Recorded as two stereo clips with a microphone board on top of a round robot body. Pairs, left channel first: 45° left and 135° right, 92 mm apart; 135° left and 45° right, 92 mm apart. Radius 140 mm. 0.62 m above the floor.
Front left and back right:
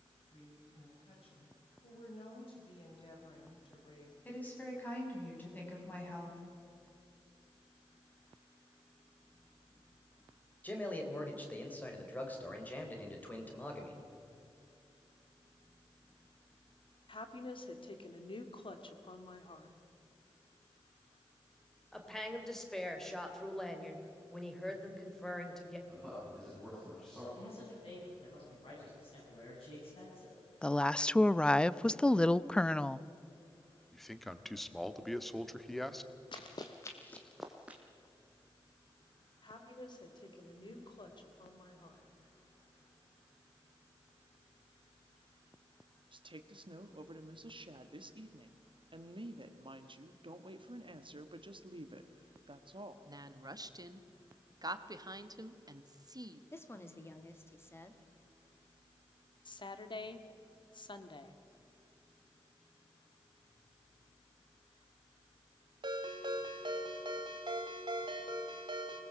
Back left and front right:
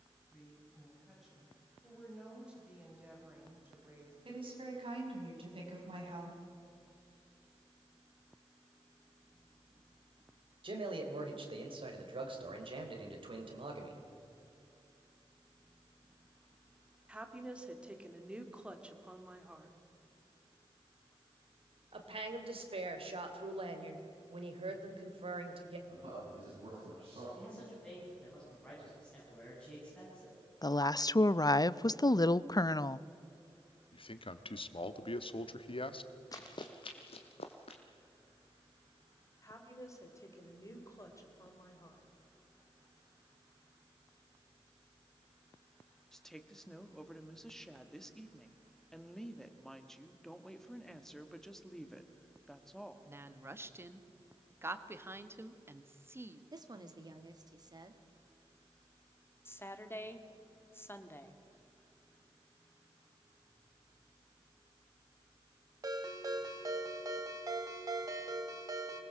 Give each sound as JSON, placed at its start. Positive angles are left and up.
{"t": 0.3, "sound": "a woman speaking", "azimuth_deg": 45, "distance_m": 6.5}
{"t": 4.2, "sound": "a woman speaking", "azimuth_deg": -25, "distance_m": 6.0}
{"t": 10.6, "sound": "a man speaking", "azimuth_deg": -25, "distance_m": 4.0}
{"t": 17.1, "sound": "a woman speaking", "azimuth_deg": 35, "distance_m": 2.5}
{"t": 21.9, "sound": "a woman speaking", "azimuth_deg": -40, "distance_m": 3.0}
{"t": 25.9, "sound": "a man speaking", "azimuth_deg": -40, "distance_m": 8.5}
{"t": 27.4, "sound": "a man speaking", "azimuth_deg": 55, "distance_m": 8.0}
{"t": 30.6, "sound": "a woman speaking", "azimuth_deg": 120, "distance_m": 0.6}
{"t": 33.9, "sound": "a man speaking", "azimuth_deg": 135, "distance_m": 1.3}
{"t": 36.3, "sound": "running footsteps", "azimuth_deg": 80, "distance_m": 1.5}
{"t": 39.4, "sound": "a woman speaking", "azimuth_deg": 80, "distance_m": 3.5}
{"t": 46.1, "sound": "a woman speaking", "azimuth_deg": -140, "distance_m": 1.4}
{"t": 53.1, "sound": "a woman speaking", "azimuth_deg": -105, "distance_m": 1.5}
{"t": 56.5, "sound": "a woman speaking", "azimuth_deg": -15, "distance_m": 2.0}
{"t": 59.5, "sound": "a woman speaking", "azimuth_deg": 70, "distance_m": 1.7}
{"t": 65.8, "sound": "a ringtone", "azimuth_deg": -95, "distance_m": 2.0}